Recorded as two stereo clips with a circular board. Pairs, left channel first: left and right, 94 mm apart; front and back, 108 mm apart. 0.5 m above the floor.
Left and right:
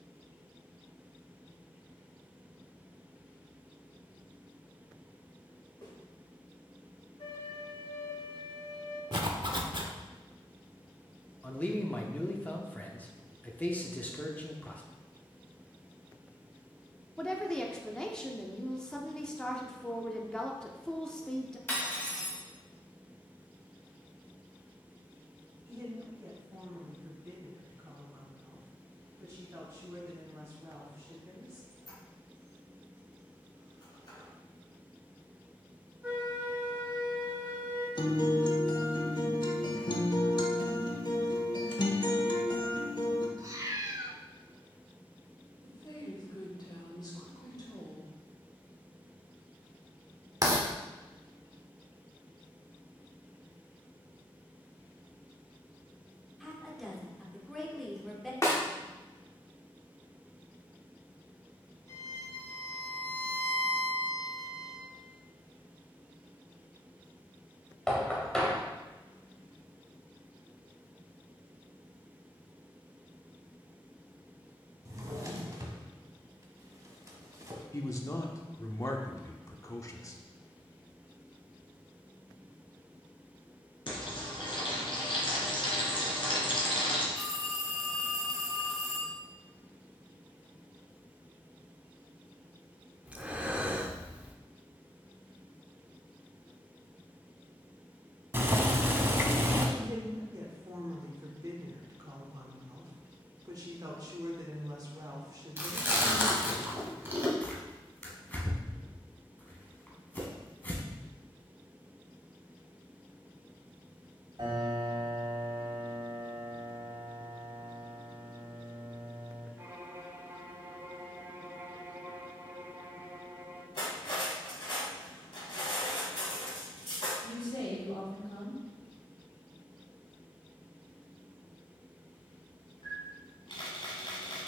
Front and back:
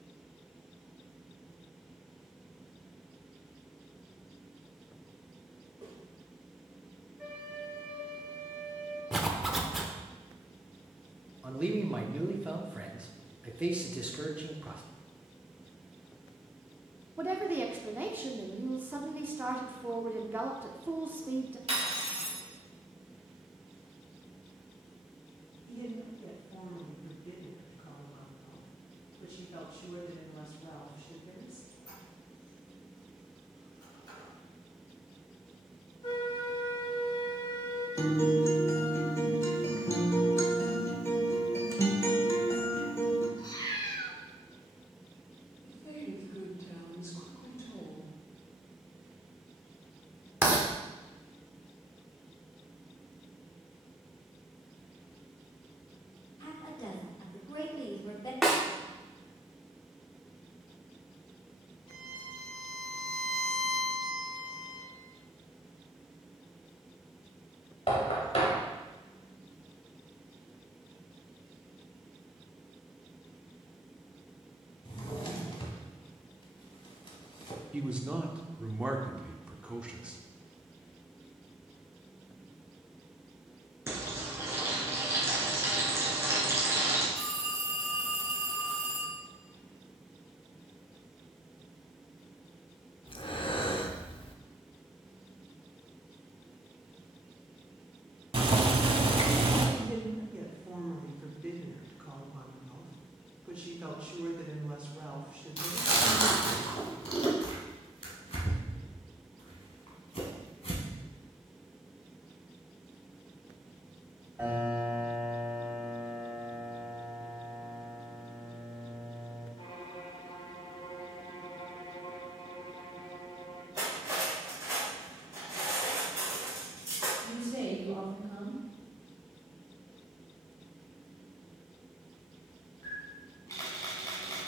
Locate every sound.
5.8 s footsteps: 130° left, 3 m
7.2 s a flute: 100° left, 2 m
9.1 s a zipper: 95° right, 0.7 m
11.4 s a man speaking: 125° left, 0.7 m
17.2 s a woman speaking: 155° left, 0.6 m
21.7 s cutlery clinking: 160° left, 1.6 m
25.6 s a woman speaking: 30° right, 3 m
31.7 s a squeak: 50° left, 3 m
36.0 s a flute: 20° right, 2.5 m
38.0 s a guitar: 60° left, 0.8 m
43.4 s a cat meowing: 40° right, 0.8 m
45.6 s a woman speaking: 60° left, 2 m
50.4 s writing: 115° right, 1.3 m
56.4 s a woman speaking: 5° left, 1.5 m
58.4 s a snare drum: 90° left, 1.2 m
61.9 s a violin: 40° left, 3 m
67.9 s knocking: 5° left, 1.7 m
74.8 s a drawer: 35° right, 1.1 m
77.7 s a man speaking: 110° left, 0.8 m
83.9 s frying: 115° left, 2 m
87.2 s a phone ringing: 5° left, 1.8 m
93.1 s breathing: 15° right, 0.5 m
98.3 s boiling: 150° right, 0.8 m
99.8 s a woman speaking: 105° right, 1.3 m
105.6 s chewing: 20° right, 1.5 m
107.4 s tearing paper: 20° left, 1.5 m
114.4 s a piano: 110° right, 3 m
119.6 s a violin: 30° right, 0.9 m
123.8 s cutlery clinking: 120° left, 2.5 m
127.2 s a woman speaking: 115° left, 2.5 m
132.8 s a camera shutter: 60° left, 1.6 m